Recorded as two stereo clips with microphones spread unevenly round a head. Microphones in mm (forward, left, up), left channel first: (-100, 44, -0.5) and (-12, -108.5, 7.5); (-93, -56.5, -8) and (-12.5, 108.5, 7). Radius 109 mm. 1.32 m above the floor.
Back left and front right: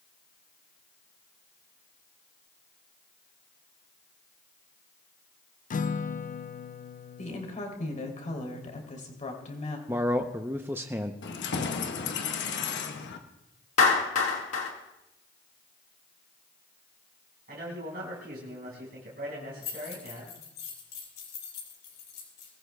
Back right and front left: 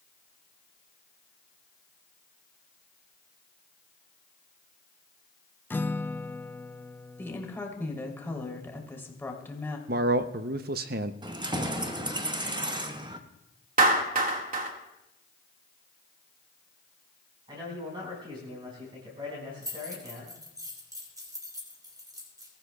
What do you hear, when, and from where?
5.7 s a guitar: 165° left, 0.5 m
7.2 s a woman speaking: 165° left, 3 m
9.9 s a man speaking: 20° left, 0.6 m
11.2 s keys jangling: 125° left, 1.1 m
13.8 s a clap: 105° left, 1.9 m
17.5 s a man speaking: 5° right, 5 m
19.6 s keys jangling: 135° left, 4.5 m